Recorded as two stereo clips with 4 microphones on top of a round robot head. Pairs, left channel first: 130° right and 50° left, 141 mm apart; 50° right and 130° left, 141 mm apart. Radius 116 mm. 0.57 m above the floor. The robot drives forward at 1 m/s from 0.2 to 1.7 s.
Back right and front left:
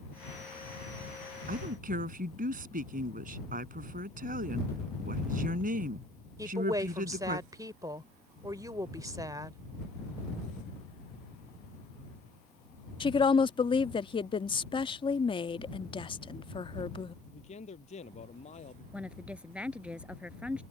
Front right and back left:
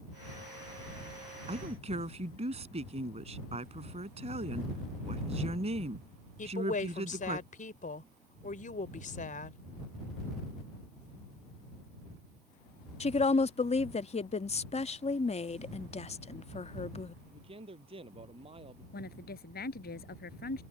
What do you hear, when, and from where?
1.5 s a woman speaking: 80° left
6.4 s a woman speaking: 15° right
13.0 s a woman speaking: 80° right
17.2 s a man speaking: 175° right
18.9 s a woman speaking: 30° right